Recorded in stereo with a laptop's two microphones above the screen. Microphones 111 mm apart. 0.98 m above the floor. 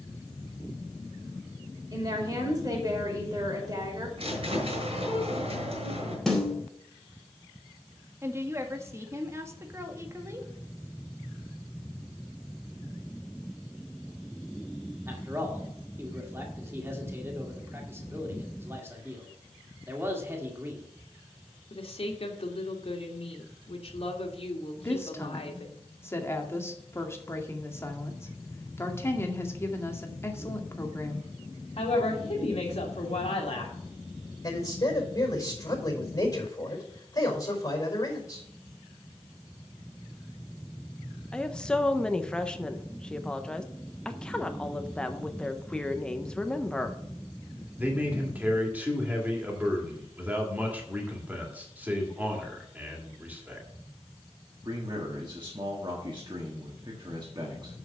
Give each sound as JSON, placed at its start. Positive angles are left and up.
{"t": 1.9, "sound": "a woman speaking", "side_deg": -35, "distance_m": 5.0}
{"t": 4.2, "sound": "a squeak", "side_deg": -65, "distance_m": 3.5}
{"t": 6.3, "sound": "a snare drum", "side_deg": 0, "distance_m": 3.5}
{"t": 8.2, "sound": "a woman speaking", "side_deg": -25, "distance_m": 1.9}
{"t": 15.1, "sound": "a man speaking", "side_deg": -20, "distance_m": 1.9}
{"t": 21.7, "sound": "a woman speaking", "side_deg": 60, "distance_m": 2.0}
{"t": 24.8, "sound": "a woman speaking", "side_deg": 20, "distance_m": 2.0}
{"t": 31.8, "sound": "a woman speaking", "side_deg": 65, "distance_m": 2.0}
{"t": 34.4, "sound": "a man speaking", "side_deg": 30, "distance_m": 4.5}
{"t": 41.3, "sound": "a woman speaking", "side_deg": 10, "distance_m": 0.8}
{"t": 47.8, "sound": "a man speaking", "side_deg": -15, "distance_m": 2.0}
{"t": 54.6, "sound": "a man speaking", "side_deg": -40, "distance_m": 1.5}